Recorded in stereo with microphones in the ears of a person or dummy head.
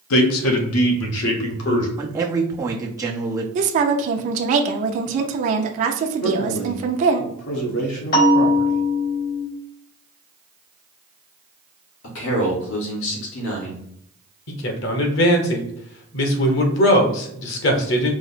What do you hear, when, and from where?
0.1 s a man speaking: 80° left, 0.8 m; by 1.9 s 75° left (ahead or behind), 1.6 m
2.0 s a man speaking: 20° right (ahead or behind), 0.9 m
3.5 s a woman speaking: 45° right (ahead or behind), 0.6 m
6.2 s a man speaking: 70° left (ahead or behind), 1.4 m
8.1 s a bell: 55° left (ahead or behind), 2.5 m
12.0 s a man speaking: 65° left (ahead or behind), 1.6 m
14.5 s a man speaking: 65° left (ahead or behind), 1.1 m